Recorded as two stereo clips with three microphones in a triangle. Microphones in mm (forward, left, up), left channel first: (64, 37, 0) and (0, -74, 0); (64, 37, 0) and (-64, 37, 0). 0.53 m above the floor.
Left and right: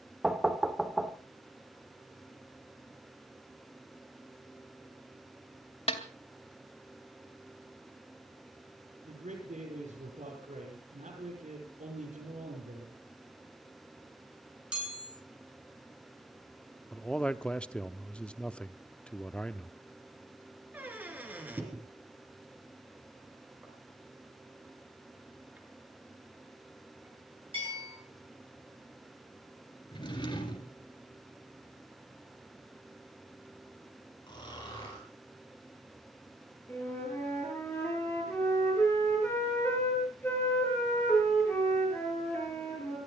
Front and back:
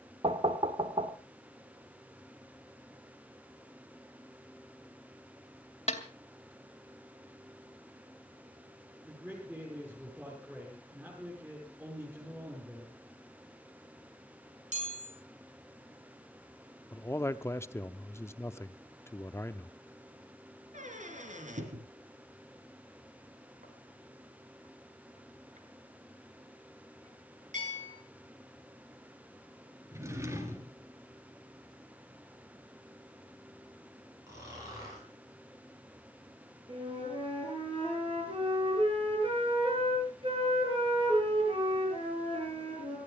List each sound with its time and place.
0.2 s knocking: 155° left, 1.4 m
5.9 s a snare drum: 30° left, 2.5 m
9.1 s a man speaking: 105° right, 6 m
14.7 s a chime: 160° left, 6 m
16.9 s a man speaking: 5° right, 0.7 m
20.7 s a squeak: 165° left, 2.5 m
27.5 s a bell: 165° right, 9 m
29.9 s a drawer: 110° left, 2.5 m
34.3 s snoring: 115° left, 8.5 m
36.7 s a flute: 135° left, 7 m